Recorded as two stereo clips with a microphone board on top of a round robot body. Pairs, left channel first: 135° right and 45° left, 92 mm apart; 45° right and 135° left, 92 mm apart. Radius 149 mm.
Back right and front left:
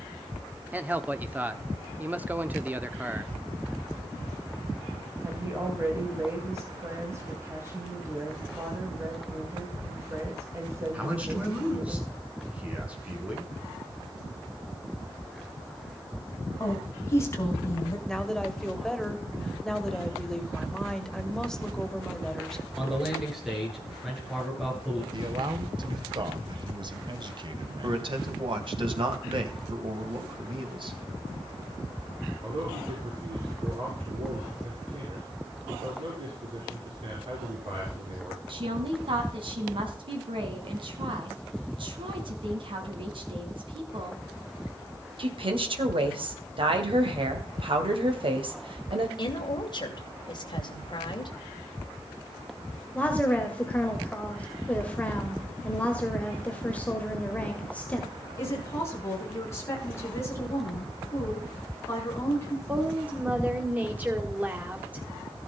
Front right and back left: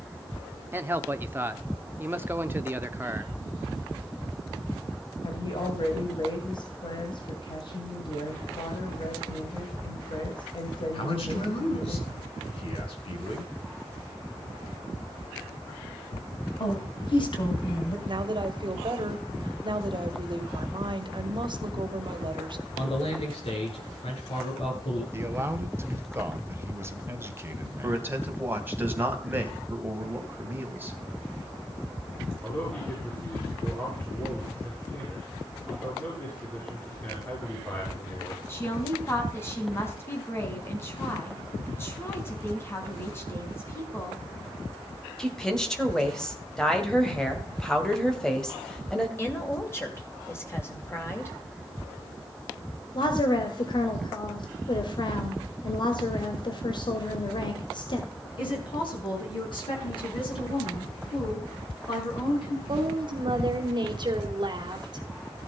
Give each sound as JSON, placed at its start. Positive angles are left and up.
{"t": 0.7, "sound": "a man speaking", "azimuth_deg": 95, "distance_m": 1.1}
{"t": 5.2, "sound": "a woman speaking", "azimuth_deg": -15, "distance_m": 3.0}
{"t": 10.9, "sound": "a man speaking", "azimuth_deg": -30, "distance_m": 6.0}
{"t": 16.6, "sound": "a woman speaking", "azimuth_deg": -75, "distance_m": 3.5}
{"t": 18.1, "sound": "a woman speaking", "azimuth_deg": 140, "distance_m": 1.9}
{"t": 22.8, "sound": "a man speaking", "azimuth_deg": -40, "distance_m": 7.5}
{"t": 25.1, "sound": "a man speaking", "azimuth_deg": 75, "distance_m": 2.0}
{"t": 27.8, "sound": "a man speaking", "azimuth_deg": 70, "distance_m": 3.0}
{"t": 32.4, "sound": "a man speaking", "azimuth_deg": 20, "distance_m": 6.0}
{"t": 38.5, "sound": "a woman speaking", "azimuth_deg": 20, "distance_m": 4.0}
{"t": 45.2, "sound": "a woman speaking", "azimuth_deg": 40, "distance_m": 2.5}
{"t": 49.2, "sound": "a woman speaking", "azimuth_deg": -105, "distance_m": 3.0}
{"t": 53.0, "sound": "a woman speaking", "azimuth_deg": -65, "distance_m": 2.0}
{"t": 58.4, "sound": "a woman speaking", "azimuth_deg": -75, "distance_m": 5.5}
{"t": 62.7, "sound": "a woman speaking", "azimuth_deg": 115, "distance_m": 2.0}